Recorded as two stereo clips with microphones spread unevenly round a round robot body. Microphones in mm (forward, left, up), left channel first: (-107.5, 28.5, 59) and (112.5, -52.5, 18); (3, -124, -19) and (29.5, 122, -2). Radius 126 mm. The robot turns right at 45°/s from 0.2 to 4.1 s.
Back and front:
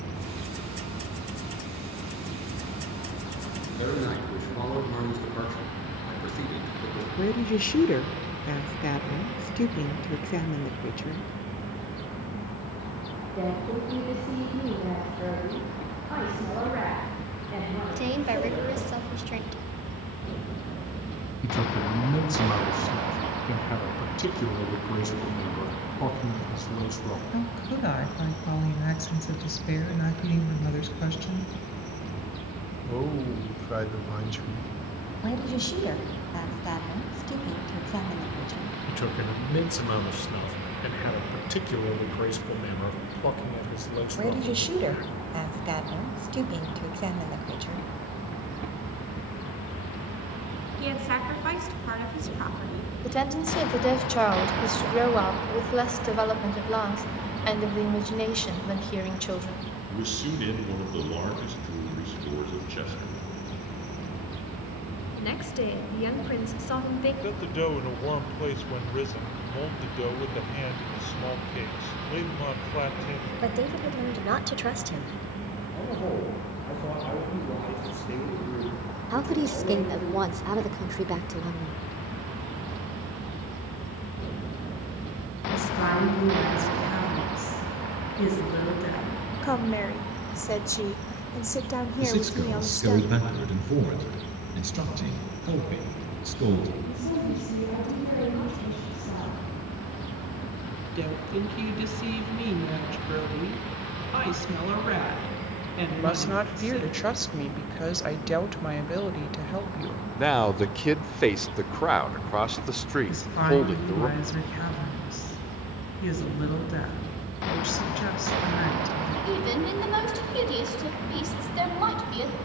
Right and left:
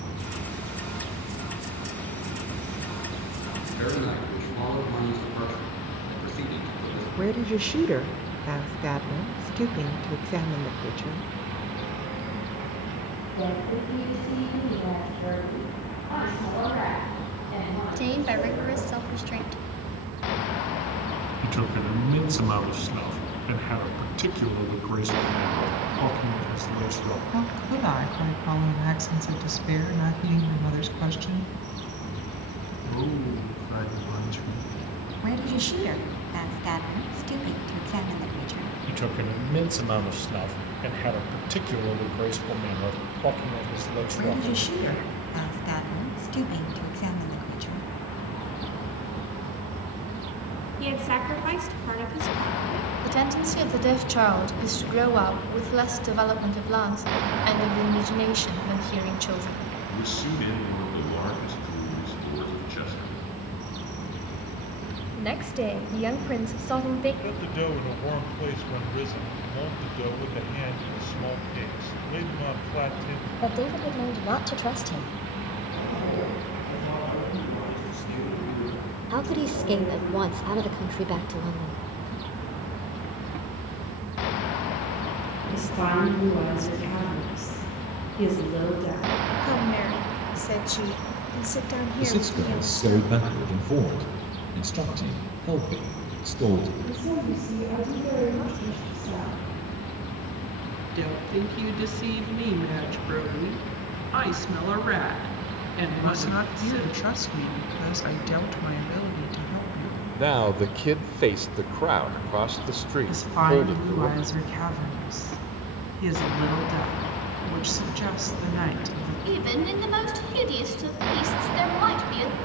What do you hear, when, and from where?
3.7 s a man speaking: 140° right, 7.5 m; by 7.1 s 125° right, 7.5 m
7.2 s a woman speaking: 175° left, 0.9 m
13.3 s a woman speaking: 100° right, 8 m
17.9 s a woman speaking: 30° left, 2.5 m
21.4 s a man speaking: 80° left, 3.5 m
27.3 s a woman speaking: 105° left, 3 m
32.9 s a man speaking: 105° right, 2 m
35.2 s a woman speaking: 80° left, 3.5 m
38.9 s a man speaking: 140° left, 1.9 m
44.2 s a woman speaking: 80° right, 2 m
50.8 s a woman speaking: 20° left, 4.5 m
53.0 s a woman speaking: 65° left, 2.5 m
59.9 s a man speaking: 80° right, 5.5 m
65.2 s a woman speaking: 170° left, 1.6 m
67.2 s a man speaking: 140° right, 1.4 m
73.4 s a woman speaking: 30° right, 1.7 m
75.7 s a man speaking: 120° right, 9.5 m
79.1 s a woman speaking: 20° left, 1.1 m
85.5 s a woman speaking: 160° right, 8 m
89.4 s a woman speaking: 115° right, 1.3 m
92.0 s a man speaking: 15° left, 6 m
96.8 s a woman speaking: 150° left, 8 m
101.0 s a woman speaking: 40° left, 5 m
105.9 s a woman speaking: 100° right, 1.5 m
110.2 s a man speaking: 45° left, 0.9 m
113.1 s a woman speaking: 115° left, 3 m
119.2 s a woman speaking: 50° left, 3.5 m